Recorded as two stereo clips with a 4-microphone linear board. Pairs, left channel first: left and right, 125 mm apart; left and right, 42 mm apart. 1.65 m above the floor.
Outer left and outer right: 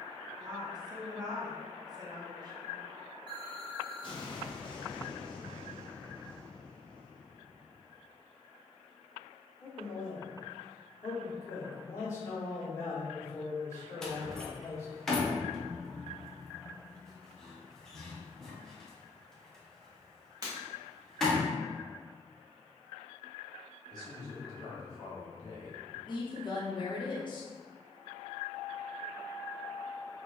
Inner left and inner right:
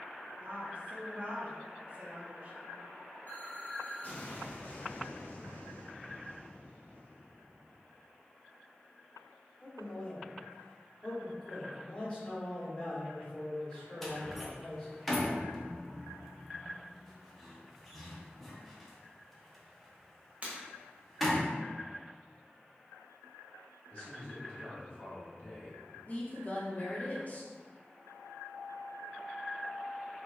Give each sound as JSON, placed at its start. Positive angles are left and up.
{"t": 0.4, "sound": "a woman speaking", "side_deg": -35, "distance_m": 0.7}
{"t": 3.3, "sound": "an explosion", "side_deg": 40, "distance_m": 0.7}
{"t": 9.6, "sound": "a man speaking", "side_deg": 25, "distance_m": 1.4}
{"t": 14.0, "sound": "a door slam", "side_deg": 5, "distance_m": 0.6}
{"t": 20.4, "sound": "breaking glass", "side_deg": -30, "distance_m": 1.1}
{"t": 23.9, "sound": "a man speaking", "side_deg": 35, "distance_m": 1.4}
{"t": 26.1, "sound": "a woman speaking", "side_deg": 40, "distance_m": 0.8}